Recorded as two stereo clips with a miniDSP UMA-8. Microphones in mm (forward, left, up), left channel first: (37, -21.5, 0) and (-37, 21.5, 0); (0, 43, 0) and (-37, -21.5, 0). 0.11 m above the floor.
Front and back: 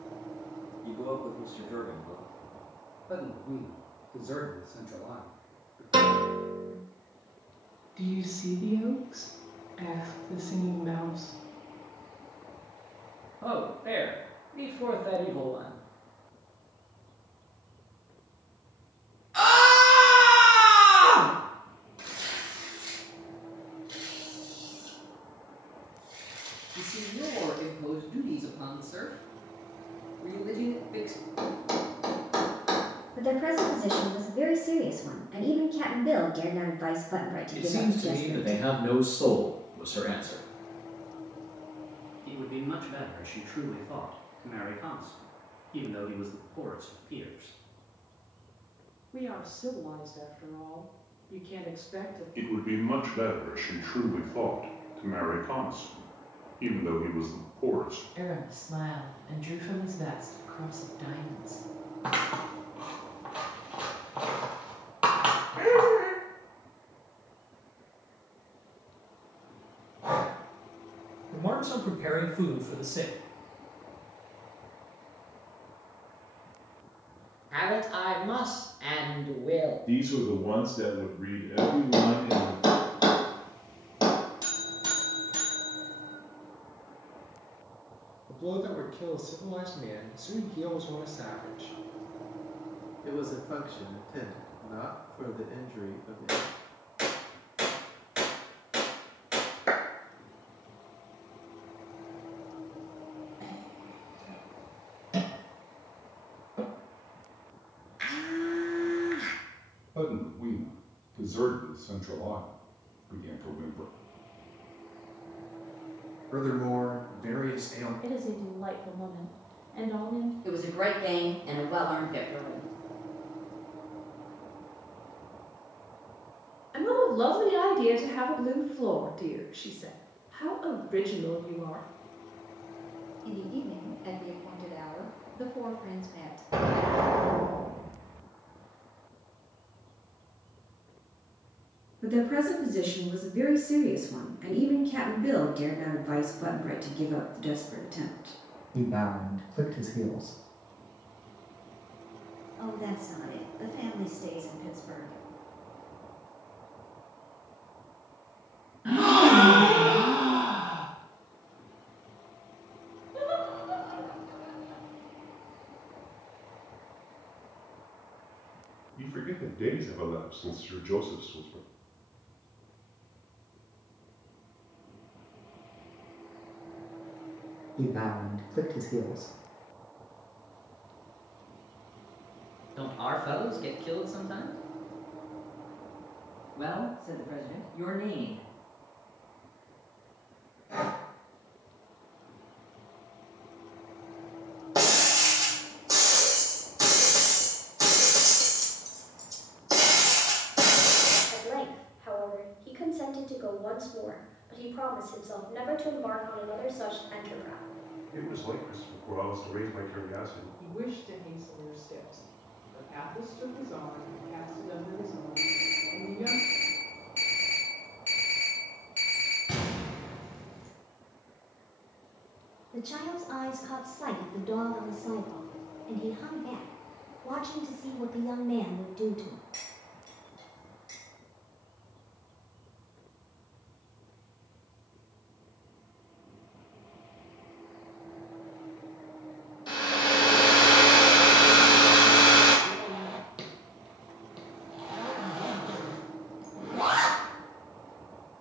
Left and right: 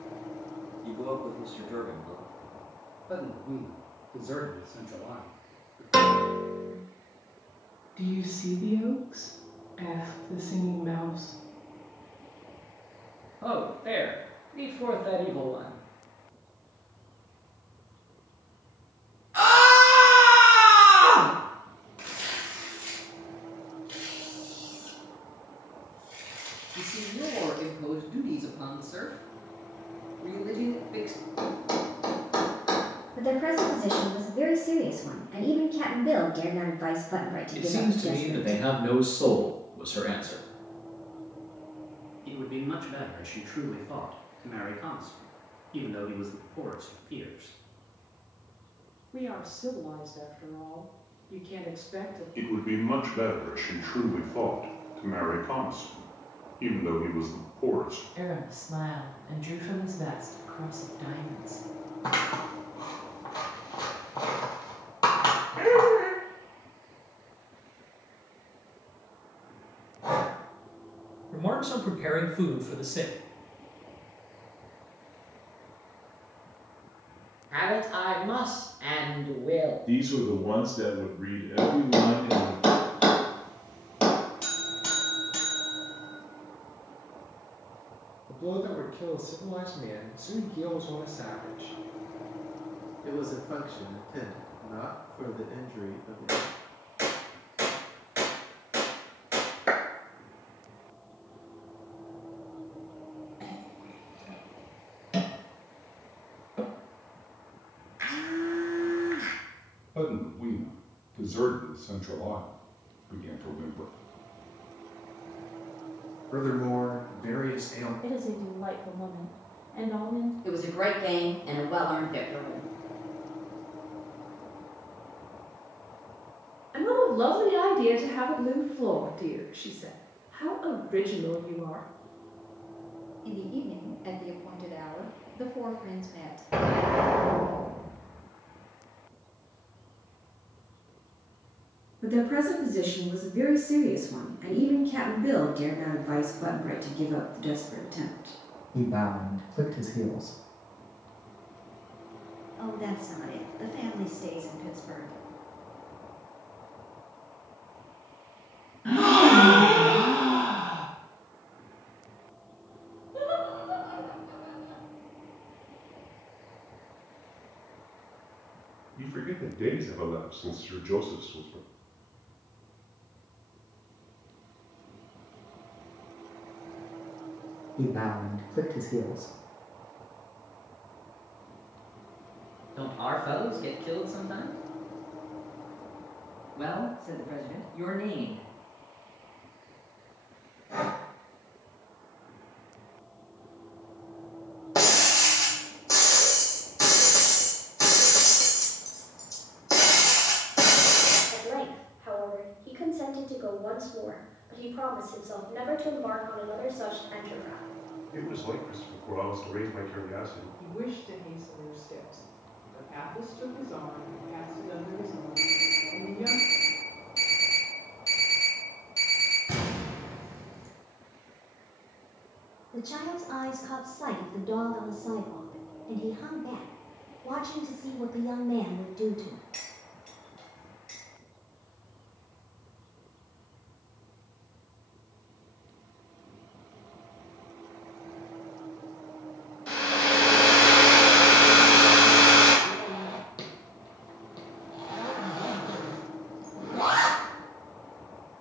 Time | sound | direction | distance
0.8 | a man speaking | 20° right | 1.5 m
3.1 | a man speaking | 10° left | 1.2 m
5.9 | a piano | 155° left | 0.7 m
8.0 | a woman speaking | 65° left | 1.1 m
13.4 | a man speaking | 175° right | 1.2 m
19.3 | a scream | 105° right | 1.8 m
22.0 | tearing paper | 130° left | 1.2 m
26.8 | a man speaking | 170° right | 1.3 m
31.4 | a thud | 65° left | 1.6 m
33.2 | a woman speaking | 85° left | 1.3 m
37.5 | a man speaking | straight ahead | 1.4 m
42.2 | a man speaking | 165° left | 1.9 m
49.1 | a woman speaking | 65° right | 1.1 m
52.4 | a man speaking | 95° left | 1.6 m
58.1 | a woman speaking | 140° right | 1.3 m
62.0 | scissors | 75° left | 0.8 m
65.6 | laughter | 115° left | 1.5 m
70.0 | breathing | 85° left | 1.0 m
71.3 | a man speaking | 145° left | 1.2 m
77.5 | a man speaking | 135° right | 1.1 m
79.9 | a man speaking | 25° right | 2.0 m
81.6 | a thud | 15° right | 1.2 m
84.4 | a buzzer | 125° left | 1.9 m
88.3 | a man speaking | 60° left | 1.1 m
93.0 | a man speaking | 15° left | 1.8 m
96.3 | a gunshot | 140° right | 0.9 m
99.7 | a clap | 5° left | 1.3 m
103.4 | a clink | 150° left | 1.3 m
108.0 | a blender | 115° right | 0.6 m
110.0 | a man speaking | 125° left | 2.0 m
116.3 | a man speaking | 75° left | 1.4 m
118.0 | a woman speaking | 50° left | 1.6 m
120.4 | a woman speaking | 95° left | 2.0 m
126.7 | a woman speaking | 105° right | 1.1 m
133.2 | a woman speaking | 15° left | 1.1 m
136.5 | an explosion | 165° left | 0.7 m
142.0 | a woman speaking | 155° right | 1.3 m
148.7 | a man speaking | 40° left | 1.9 m
152.6 | a woman speaking | 130° left | 1.3 m
158.8 | a gasp | 105° left | 0.8 m
163.1 | laughter | 40° left | 1.5 m
169.0 | a man speaking | 75° right | 1.2 m
177.8 | a man speaking | 45° left | 1.4 m
182.8 | a man speaking | 135° right | 1.1 m
186.6 | a man speaking | 25° right | 1.7 m
190.7 | breathing | 25° left | 1.0 m
194.8 | breaking glass | 105° left | 0.9 m
201.3 | a woman speaking | 110° right | 1.2 m
208.1 | a man speaking | 130° left | 1.8 m
210.6 | a woman speaking | 100° left | 2.0 m
215.4 | an alarm | 35° left | 1.6 m
219.5 | an explosion | 115° right | 1.4 m
222.7 | a woman speaking | 55° left | 1.8 m
229.5 | cutlery clinking | 135° left | 1.5 m
239.7 | a hair dryer | 15° right | 1.1 m
242.7 | a zipper | 70° left | 0.9 m